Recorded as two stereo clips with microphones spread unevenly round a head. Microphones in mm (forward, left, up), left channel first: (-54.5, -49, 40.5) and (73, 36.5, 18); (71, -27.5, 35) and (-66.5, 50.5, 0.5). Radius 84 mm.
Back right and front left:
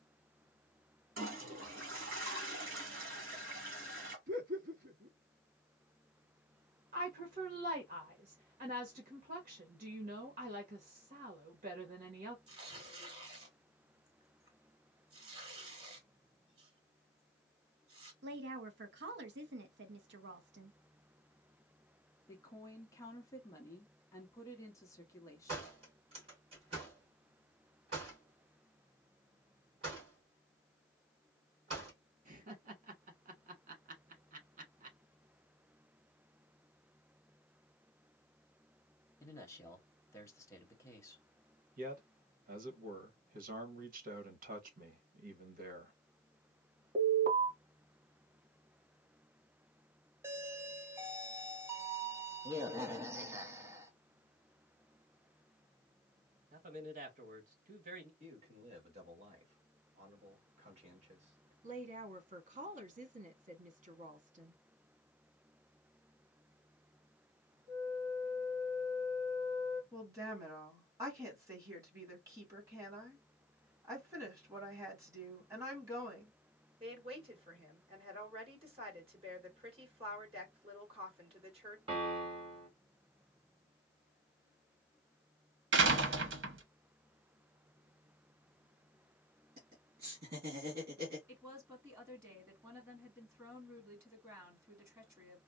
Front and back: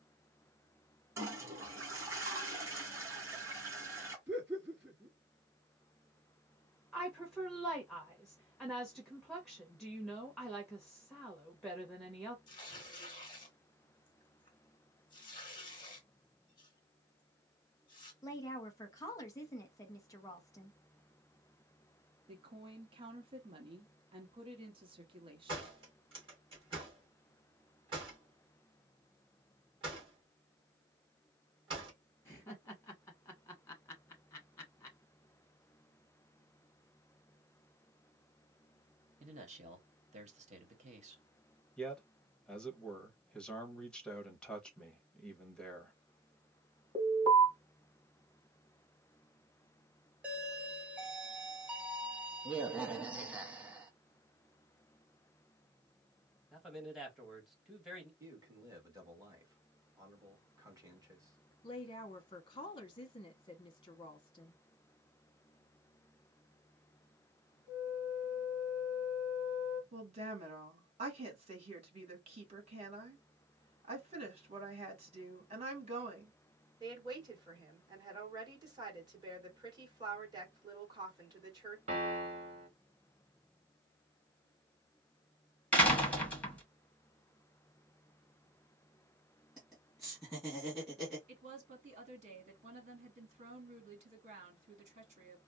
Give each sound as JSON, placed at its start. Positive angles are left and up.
{"t": 1.2, "sound": "a toilet flushing", "azimuth_deg": 70, "distance_m": 1.7}
{"t": 4.3, "sound": "laughter", "azimuth_deg": 70, "distance_m": 3.0}
{"t": 6.9, "sound": "a woman speaking", "azimuth_deg": 60, "distance_m": 1.1}
{"t": 12.5, "sound": "tearing paper", "azimuth_deg": -20, "distance_m": 1.0}
{"t": 18.2, "sound": "a woman speaking", "azimuth_deg": 40, "distance_m": 1.0}
{"t": 22.3, "sound": "a woman speaking", "azimuth_deg": 145, "distance_m": 0.8}
{"t": 25.5, "sound": "a door slam", "azimuth_deg": 90, "distance_m": 2.5}
{"t": 32.2, "sound": "laughter", "azimuth_deg": 50, "distance_m": 1.4}
{"t": 39.2, "sound": "a man speaking", "azimuth_deg": 140, "distance_m": 1.2}
{"t": 41.8, "sound": "a man speaking", "azimuth_deg": 60, "distance_m": 1.2}
{"t": 47.0, "sound": "an alarm", "azimuth_deg": 90, "distance_m": 3.0}
{"t": 50.2, "sound": "a doorbell", "azimuth_deg": 90, "distance_m": 0.8}
{"t": 56.5, "sound": "a man speaking", "azimuth_deg": 65, "distance_m": 1.6}
{"t": 58.2, "sound": "a man speaking", "azimuth_deg": 85, "distance_m": 1.6}
{"t": 61.6, "sound": "a woman speaking", "azimuth_deg": 35, "distance_m": 1.1}
{"t": 67.7, "sound": "a flute", "azimuth_deg": 65, "distance_m": 2.0}
{"t": 69.9, "sound": "a woman speaking", "azimuth_deg": 105, "distance_m": 2.0}
{"t": 76.8, "sound": "a woman speaking", "azimuth_deg": 85, "distance_m": 2.5}
{"t": 81.9, "sound": "a piano", "azimuth_deg": 95, "distance_m": 1.8}
{"t": 85.7, "sound": "a door slam", "azimuth_deg": 50, "distance_m": 1.1}
{"t": 89.6, "sound": "laughter", "azimuth_deg": 60, "distance_m": 1.6}
{"t": 91.3, "sound": "a woman speaking", "azimuth_deg": 105, "distance_m": 2.0}